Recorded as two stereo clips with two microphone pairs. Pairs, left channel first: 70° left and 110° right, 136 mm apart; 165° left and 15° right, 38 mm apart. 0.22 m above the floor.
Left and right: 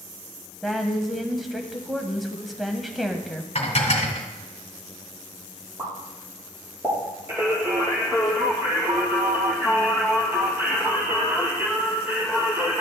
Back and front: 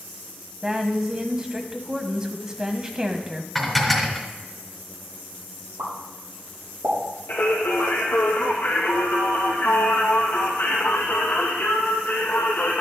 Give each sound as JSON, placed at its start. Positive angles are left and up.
{"t": 0.6, "sound": "a woman speaking", "azimuth_deg": -20, "distance_m": 1.0}
{"t": 3.5, "sound": "dishes clattering", "azimuth_deg": 80, "distance_m": 1.4}
{"t": 5.8, "sound": "a pop", "azimuth_deg": -35, "distance_m": 5.5}
{"t": 7.3, "sound": "singing", "azimuth_deg": 175, "distance_m": 2.0}